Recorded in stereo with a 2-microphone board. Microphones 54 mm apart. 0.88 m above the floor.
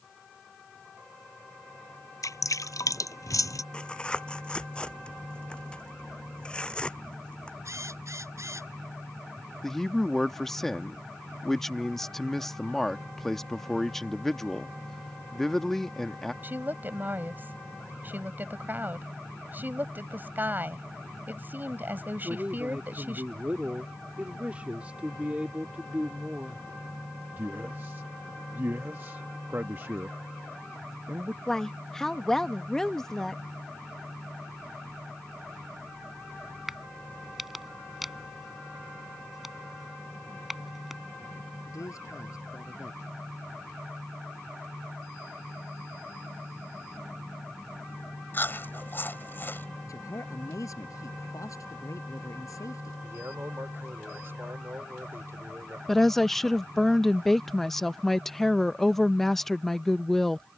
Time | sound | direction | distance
2.2 | dripping | 75° left (ahead or behind) | ?
3.7 | tearing paper | 20° left (ahead or behind) | ?
7.7 | a drill | 60° right (ahead or behind) | ?
9.6 | a man speaking | 5° left (ahead or behind) | ?
16.4 | a woman speaking | 35° right (ahead or behind) | ?
22.2 | a man speaking | 25° right (ahead or behind) | ?
27.4 | a man speaking | 40° right (ahead or behind) | ?
31.5 | a woman speaking | 10° left (ahead or behind) | ?
36.7 | a crack | 5° right (ahead or behind) | ?
41.6 | a man speaking | 70° left (ahead or behind) | ?
48.3 | chewing | 40° left (ahead or behind) | ?
49.9 | a man speaking | 70° left (ahead or behind) | ?
53.0 | a man speaking | 45° right (ahead or behind) | ?
55.9 | a woman speaking | 5° left (ahead or behind) | ?